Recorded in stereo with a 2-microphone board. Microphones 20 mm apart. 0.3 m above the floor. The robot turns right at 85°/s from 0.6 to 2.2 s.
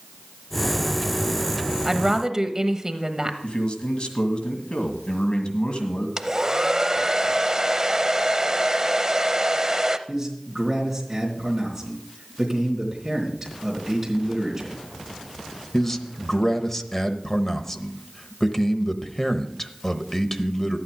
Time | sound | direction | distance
1.9 | a woman speaking | 10° right (ahead or behind) | 1.2 m
3.4 | a man speaking | 60° left (ahead or behind) | 1.9 m
6.2 | a hair dryer | 25° right (ahead or behind) | 0.6 m
10.1 | a man speaking | 10° right (ahead or behind) | 3 m
15.7 | a man speaking | 20° left (ahead or behind) | 0.9 m